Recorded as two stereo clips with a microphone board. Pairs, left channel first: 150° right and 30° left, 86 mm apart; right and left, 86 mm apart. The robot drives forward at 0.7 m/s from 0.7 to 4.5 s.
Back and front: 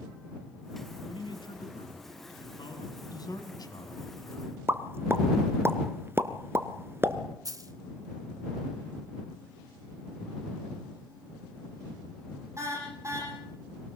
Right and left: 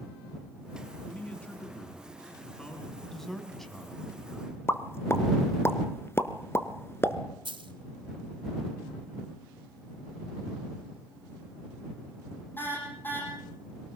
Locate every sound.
1.1 s a man speaking: 165° right, 3 m; by 2.9 s 170° right, 4.5 m
3.0 s a man speaking: 175° right, 2.5 m
4.7 s a pop: 30° right, 1.0 m
7.5 s a dropped coin: 75° left, 1.4 m
12.6 s a car horn: 25° right, 7.5 m